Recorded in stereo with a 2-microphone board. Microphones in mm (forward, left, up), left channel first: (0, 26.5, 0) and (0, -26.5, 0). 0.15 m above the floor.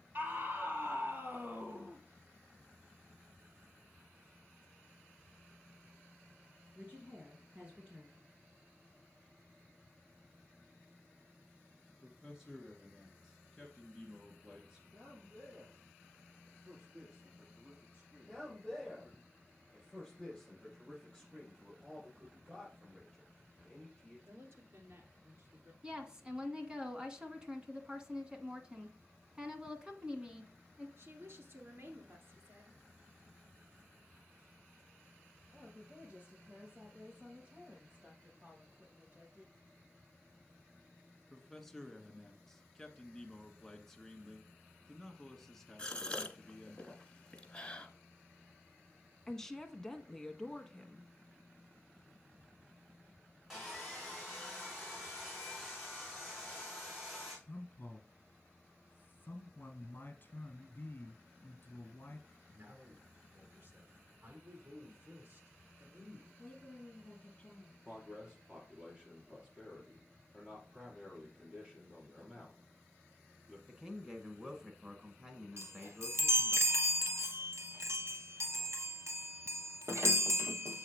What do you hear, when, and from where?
0.1 s a scream: 45° right (ahead or behind), 3.5 m
6.8 s a woman speaking: 25° right (ahead or behind), 2.5 m
12.0 s a man speaking: 5° right (ahead or behind), 1.6 m
14.9 s a man speaking: 25° right (ahead or behind), 3.5 m
18.3 s a man speaking: 5° right (ahead or behind), 4.5 m
24.3 s a woman speaking: 65° right (ahead or behind), 2 m
25.8 s a woman speaking: 20° right (ahead or behind), 1.4 m
31.0 s a woman speaking: 60° right (ahead or behind), 2.5 m
35.5 s a woman speaking: 35° right (ahead or behind), 4.5 m
41.3 s a man speaking: 5° left (ahead or behind), 1.3 m
45.8 s a gasp: 20° left (ahead or behind), 1.1 m
49.3 s a woman speaking: 10° left (ahead or behind), 1.0 m
53.5 s sawing: 10° right (ahead or behind), 3 m
57.5 s a man speaking: 45° left (ahead or behind), 1.6 m
62.5 s a man speaking: 45° right (ahead or behind), 2.5 m
66.4 s a woman speaking: 15° left (ahead or behind), 2.5 m
67.8 s a man speaking: 15° right (ahead or behind), 4 m
73.7 s a man speaking: 15° right (ahead or behind), 1.4 m
75.6 s a chime: 65° right (ahead or behind), 0.9 m